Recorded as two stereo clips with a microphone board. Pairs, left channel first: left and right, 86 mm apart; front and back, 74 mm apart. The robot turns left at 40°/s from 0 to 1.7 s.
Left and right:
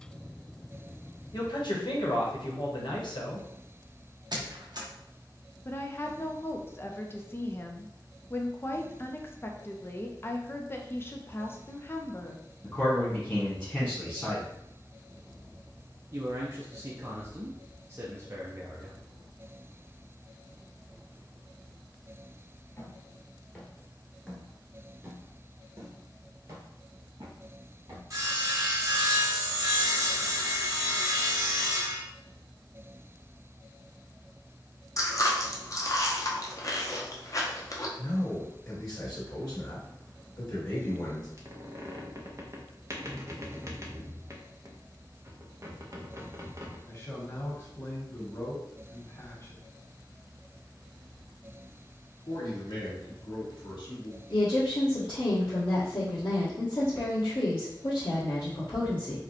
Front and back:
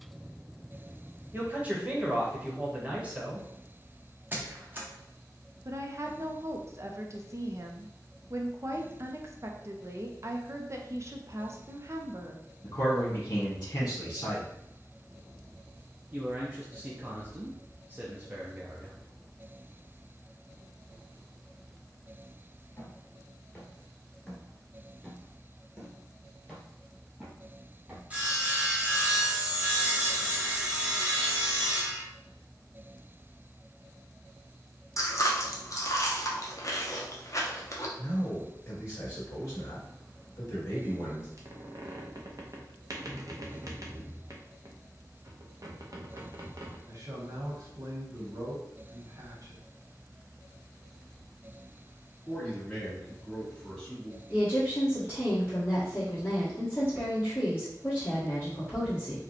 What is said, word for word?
You'll cut your finger off if you hold the knife so. But I had no hopes ever to see him, when quite unexpectedly I heard that he should pass through Hamburg. The courtroom became intensely silent. "You are anxious to see Coniston?" said Miss Berengaria. No, at least I suppose not. But there may be one. I shall now explain the rope and hatchet. Or either man could grope for a suitable... The Egyptians obtained from that sacred land incense-bearing trees, which had magical potency.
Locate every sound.
1.3 s a man speaking: 125° left, 1.1 m; by 3.5 s 110° left, 1.1 m
4.3 s a squeak: 120° right, 0.8 m
5.7 s a woman speaking: 145° left, 0.6 m
12.6 s a man speaking: 20° left, 1.4 m
16.1 s a man speaking: 130° right, 0.6 m
22.8 s footsteps: 45° left, 1.6 m; by 28.0 s 115° right, 2.5 m
28.1 s sawing: 115° right, 0.9 m
35.0 s chewing: 45° left, 0.7 m
38.0 s a man speaking: 50° left, 2 m
41.4 s a squeak: 140° right, 0.8 m
46.9 s a man speaking: 145° left, 1.0 m
52.3 s a man speaking: 80° left, 1.9 m
54.3 s a woman speaking: 60° left, 1.6 m